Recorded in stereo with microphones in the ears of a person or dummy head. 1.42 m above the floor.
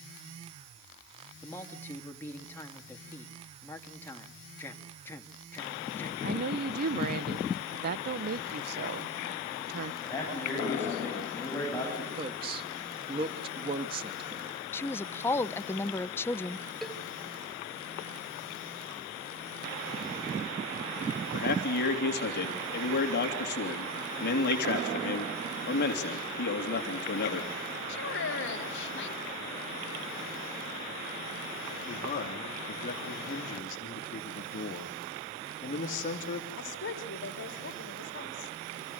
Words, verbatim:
The multitude were beating time with their feet, marking time. Tramp, tramp, tramp, tramp. I know you do, Miranda. That don't make you so. Time. Folks looked once at her. She was appalled at the number of children. For half the year he is hunted, everywhere dogs pursue him, men lay traps for him, or menace him. He owes nothing to another. Behind, the decorative hinges indicated a door, and in the center... I swear to you that there's open in this house.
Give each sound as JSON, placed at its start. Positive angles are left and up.
{"t": 1.4, "sound": "a man speaking", "side_deg": 10, "distance_m": 2.5}
{"t": 6.2, "sound": "a woman speaking", "side_deg": -55, "distance_m": 0.9}
{"t": 10.0, "sound": "a man speaking", "side_deg": 10, "distance_m": 9.5}
{"t": 12.2, "sound": "a man speaking", "side_deg": -30, "distance_m": 1.8}
{"t": 14.7, "sound": "a woman speaking", "side_deg": 10, "distance_m": 0.8}
{"t": 16.8, "sound": "a cowbell", "side_deg": 0, "distance_m": 1.4}
{"t": 21.3, "sound": "a man speaking", "side_deg": 55, "distance_m": 3.5}
{"t": 27.9, "sound": "a woman speaking", "side_deg": 65, "distance_m": 2.0}
{"t": 31.9, "sound": "a man speaking", "side_deg": 40, "distance_m": 2.5}
{"t": 36.6, "sound": "a woman speaking", "side_deg": 65, "distance_m": 4.0}